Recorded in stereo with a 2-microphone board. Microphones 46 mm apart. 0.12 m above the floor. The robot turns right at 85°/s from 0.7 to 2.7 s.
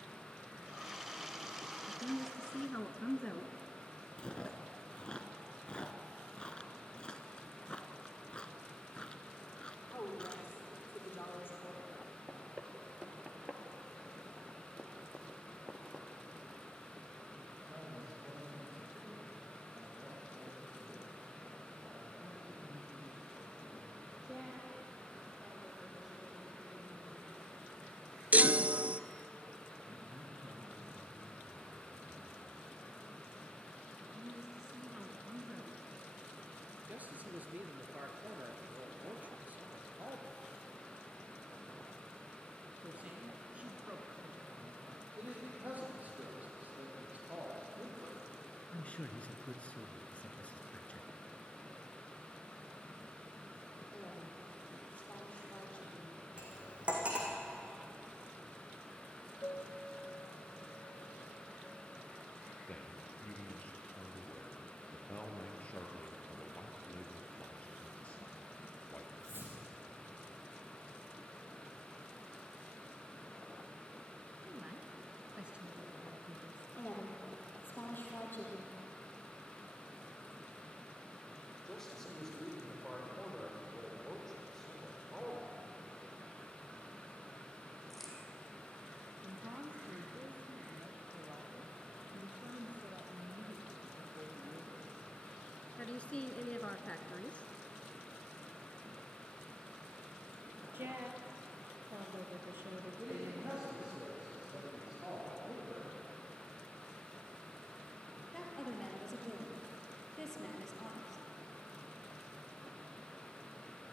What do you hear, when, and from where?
1.9 s a woman speaking: centre (ahead or behind), 1.2 m; by 3.5 s 30° left (ahead or behind), 1.2 m
4.2 s chewing: 25° left (ahead or behind), 1.2 m
9.9 s a woman speaking: 55° left (ahead or behind), 5 m
12.3 s knocking: 20° right (ahead or behind), 1.9 m
17.5 s a man speaking: 15° right (ahead or behind), 8.5 m
24.2 s a woman speaking: 15° right (ahead or behind), 5 m
28.3 s a chime: 35° right (ahead or behind), 0.5 m
29.9 s a man speaking: 55° right (ahead or behind), 5.5 m
34.0 s a woman speaking: 15° right (ahead or behind), 1.6 m
36.9 s a man speaking: 40° right (ahead or behind), 1.8 m
42.8 s a man speaking: 30° right (ahead or behind), 1.8 m
45.1 s a man speaking: 40° right (ahead or behind), 5.5 m
48.7 s a man speaking: 30° left (ahead or behind), 1.5 m
53.9 s a woman speaking: 30° left (ahead or behind), 5 m
56.4 s cutlery clinking: 25° right (ahead or behind), 4 m
59.4 s a piano: 50° left (ahead or behind), 3 m
62.7 s a man speaking: 30° left (ahead or behind), 3 m
69.2 s a whoosh: 50° right (ahead or behind), 5 m
74.4 s a woman speaking: 25° right (ahead or behind), 1.5 m
76.8 s a woman speaking: 50° left (ahead or behind), 3 m
81.7 s a man speaking: 5° left (ahead or behind), 5.5 m
87.9 s a crack: 5° left (ahead or behind), 3 m
89.2 s a woman speaking: 35° right (ahead or behind), 2.5 m
95.8 s a woman speaking: 30° left (ahead or behind), 1.2 m
100.7 s a woman speaking: 55° right (ahead or behind), 2.5 m
103.0 s a man speaking: 25° right (ahead or behind), 7 m
108.3 s a woman speaking: 10° left (ahead or behind), 3 m